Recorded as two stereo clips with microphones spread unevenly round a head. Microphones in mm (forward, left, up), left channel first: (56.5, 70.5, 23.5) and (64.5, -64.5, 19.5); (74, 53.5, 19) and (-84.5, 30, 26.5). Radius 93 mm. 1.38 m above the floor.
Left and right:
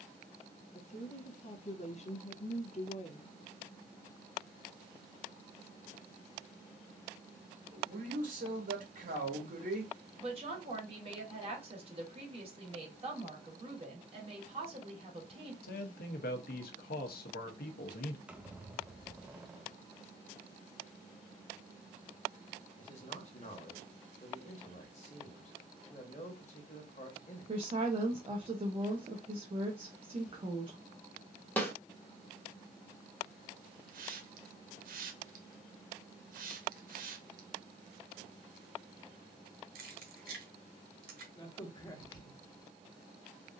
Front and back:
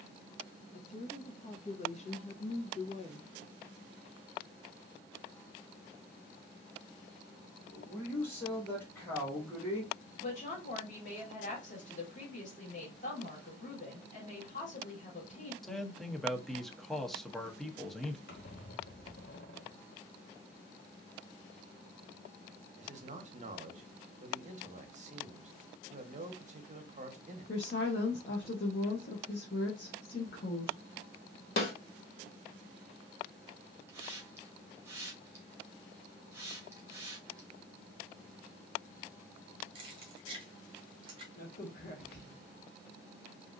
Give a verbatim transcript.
A third of the population had moved away. Will you sell that cow, Goody? But John Hornby may have had access to the previously made thumb mark of Reuben, and may possibly have obtained... Sad thing about these costs of our peoples, ain't it? It is not knowledge, but the intellect seems to have no particular part in it. Her silence after the warmth of his words seemed cold.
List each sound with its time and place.
0.7 s a woman speaking: 60° left, 0.9 m
7.7 s a man speaking: 75° right, 1.7 m
10.2 s a woman speaking: 40° right, 1.8 m
15.6 s a man speaking: 95° left, 0.8 m
18.3 s a squeak: 5° right, 0.6 m
22.8 s a man speaking: 145° left, 1.0 m
27.5 s a woman speaking: 35° right, 0.9 m
31.6 s a snare drum: 20° left, 1.3 m
33.9 s a hiss: 95° right, 0.8 m
39.8 s keys jangling: 110° right, 0.8 m
41.4 s a crack: 35° left, 1.2 m